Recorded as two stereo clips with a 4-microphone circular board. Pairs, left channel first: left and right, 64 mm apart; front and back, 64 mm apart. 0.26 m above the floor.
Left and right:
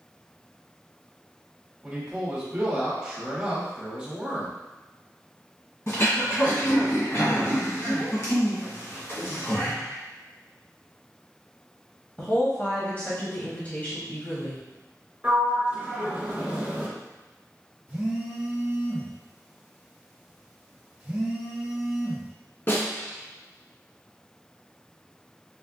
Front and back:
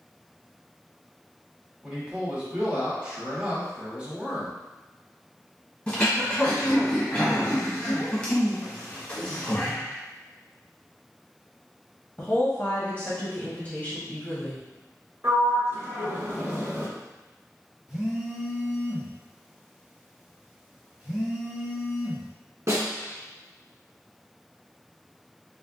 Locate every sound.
1.8 s a man speaking: 140° right, 1.2 m
5.9 s throat clearing: 65° left, 1.4 m
12.2 s a woman speaking: 45° left, 1.1 m
15.2 s a sliding door: 145° right, 1.0 m
17.9 s a phone buzzing: 125° right, 1.1 m
22.7 s a snare drum: 140° left, 1.1 m